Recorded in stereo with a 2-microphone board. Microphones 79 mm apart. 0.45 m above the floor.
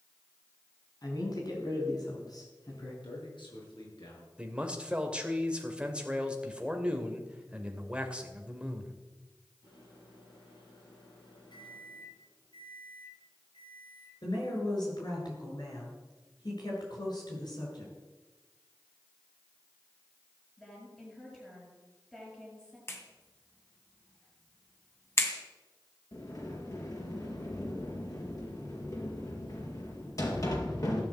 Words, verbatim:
I mean to get rid of these hopes, Emperor. Darting swiftly down. They must fell trees for fence rails before noon and in the waxing of the moon. The mayor was a practical man. He kept close to the subject. Then, in her turn, Dakin sent.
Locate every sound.
1.0 s a man speaking: 50° left (ahead or behind), 5.5 m
3.0 s a man speaking: 70° left (ahead or behind), 7.5 m
4.4 s a man speaking: 15° right (ahead or behind), 2 m
9.6 s a microwave: 75° left (ahead or behind), 8.5 m
14.2 s a woman speaking: 60° left (ahead or behind), 8 m
20.6 s a woman speaking: 10° left (ahead or behind), 7 m
22.9 s a clap: 30° left (ahead or behind), 2.5 m
26.1 s a sliding door: 45° left (ahead or behind), 4 m